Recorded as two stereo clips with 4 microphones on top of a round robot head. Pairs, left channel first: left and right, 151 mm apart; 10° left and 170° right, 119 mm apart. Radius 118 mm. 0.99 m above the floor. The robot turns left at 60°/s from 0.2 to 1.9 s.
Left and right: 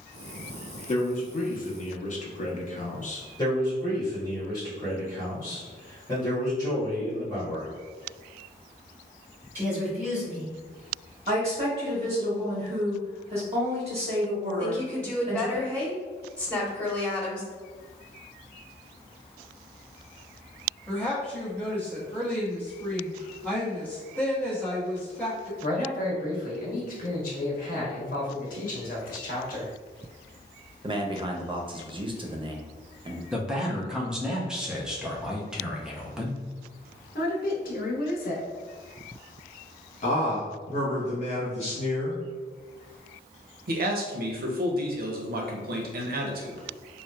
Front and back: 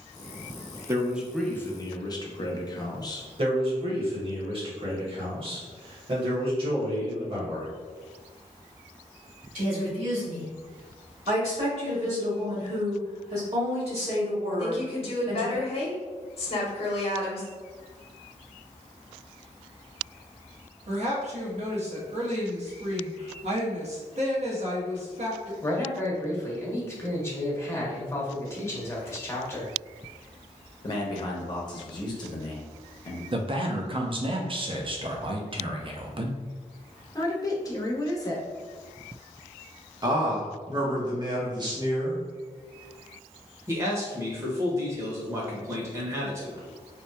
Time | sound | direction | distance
0.9 | a man speaking | 125° left | 0.7 m
3.4 | a man speaking | 155° left | 1.3 m
9.6 | a woman speaking | 170° right | 1.7 m
11.3 | a woman speaking | 140° right | 1.3 m
14.6 | a woman speaking | 10° left | 1.1 m
20.9 | a woman speaking | 170° left | 0.9 m
25.6 | a man speaking | 75° left | 1.1 m
30.8 | a man speaking | 35° right | 0.5 m
33.3 | a man speaking | 175° right | 0.6 m
37.1 | a woman speaking | 70° left | 0.9 m
40.0 | a man speaking | 135° left | 0.8 m
43.7 | a man speaking | 100° right | 0.6 m